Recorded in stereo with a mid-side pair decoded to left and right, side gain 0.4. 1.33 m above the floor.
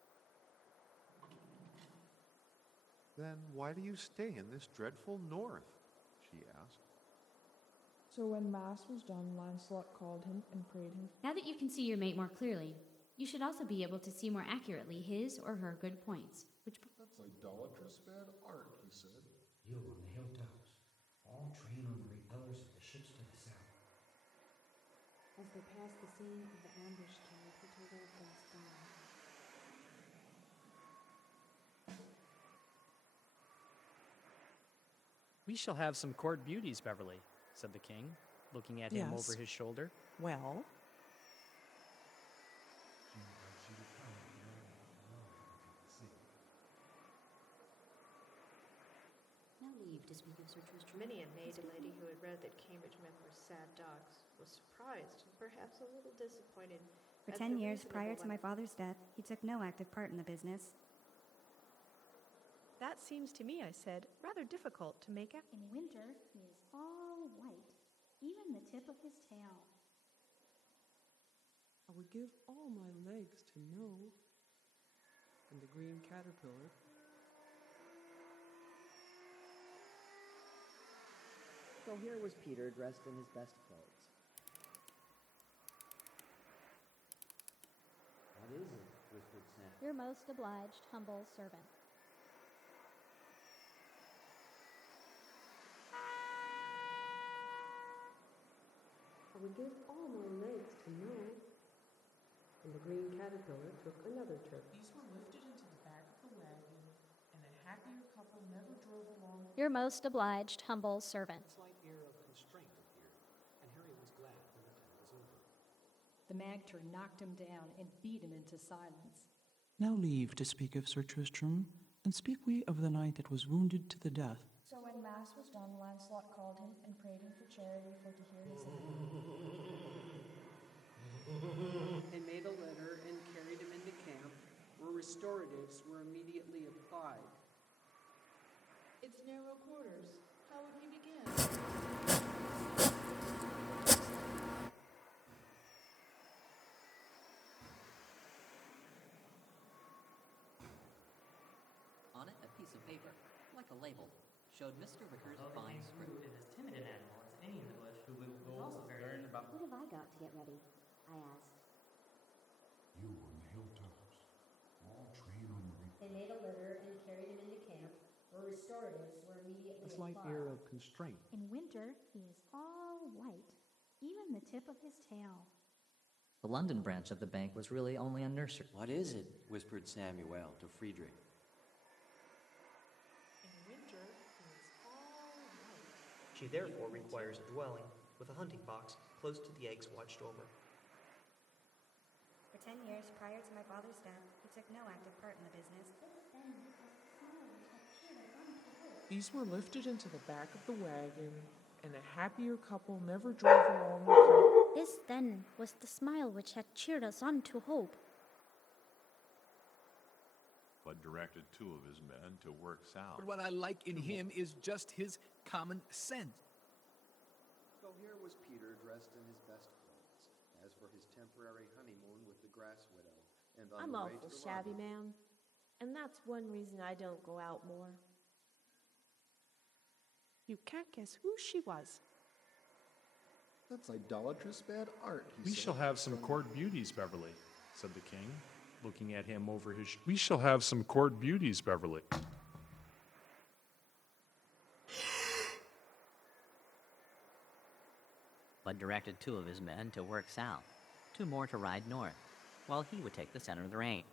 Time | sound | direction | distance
1.1 | a drawer | 70° right | 7 m
3.2 | a man speaking | 30° right | 1.4 m
8.1 | a woman speaking | 45° left | 1.7 m
11.2 | a woman speaking | 25° left | 2 m
17.0 | a man speaking | 40° right | 9 m
19.6 | a man speaking | 30° left | 7.5 m
25.4 | a woman speaking | 40° left | 3 m
31.9 | a snare drum | 70° right | 6 m
35.5 | a man speaking | 30° left | 0.6 m
38.9 | a woman speaking | 35° left | 0.7 m
43.1 | a man speaking | 30° right | 6.5 m
49.6 | a woman speaking | 70° right | 3 m
51.0 | a woman speaking | 5° right | 4.5 m
57.3 | a woman speaking | 30° right | 0.9 m
62.8 | a woman speaking | 65° right | 0.8 m
65.5 | a woman speaking | 45° left | 3 m
71.9 | a woman speaking | 55° right | 1.4 m
76.8 | a flute | 60° left | 9 m
81.9 | a man speaking | 20° right | 1.3 m
84.4 | a camera shutter | 5° left | 1.5 m
88.3 | a man speaking | 25° left | 4 m
89.8 | a woman speaking | 10° right | 0.8 m
95.9 | a trumpet | 45° left | 2 m
99.3 | a woman speaking | 50° left | 3.5 m
104.7 | a woman speaking | 25° left | 9.5 m
109.6 | a woman speaking | 15° left | 0.8 m
111.4 | a man speaking | 60° right | 5.5 m
116.3 | a woman speaking | 20° left | 3.5 m
119.8 | a woman speaking | 25° right | 1.1 m
124.7 | a woman speaking | 40° right | 8.5 m
128.4 | laughter | 20° right | 5.5 m
132.1 | a woman speaking | 55° right | 4 m
139.0 | a woman speaking | 70° right | 6 m
141.3 | chopping | 5° left | 1.4 m
145.3 | knocking | 45° right | 8 m
152.1 | a man speaking | 70° right | 3 m
155.2 | a man speaking | 55° left | 9.5 m
158.1 | a man speaking | 65° left | 5 m
159.5 | a woman speaking | 25° right | 3 m
162.9 | a man speaking | 10° right | 9 m
166.0 | a woman speaking | 30° left | 6.5 m
169.8 | a man speaking | 5° right | 1.6 m
171.3 | a woman speaking | 25° left | 1.8 m
176.4 | a man speaking | 20° right | 1.6 m
178.7 | a man speaking | 15° left | 2.5 m
183.4 | a woman speaking | 10° left | 6 m
186.3 | a man speaking | straight ahead | 5 m
192.5 | a woman speaking | 60° right | 5.5 m
196.0 | a woman speaking | 55° left | 8 m
199.1 | a woman speaking | 15° left | 2.5 m
203.4 | a dog barking | 50° left | 2 m
204.8 | a woman speaking | 25° left | 0.9 m
210.8 | a man speaking | 60° left | 1.3 m
213.2 | a man speaking | straight ahead | 0.7 m
217.8 | a man speaking | 40° right | 3.5 m
223.8 | a woman speaking | 45° right | 2 m
230.5 | a woman speaking | 70° right | 0.7 m
233.7 | a man speaking | 60° left | 2 m
235.4 | a man speaking | 55° left | 1.4 m
240.1 | a man speaking | 50° left | 0.5 m
242.1 | knocking | 25° left | 1.4 m
244.9 | breathing | 40° right | 1.5 m
248.7 | a man speaking | 45° left | 0.6 m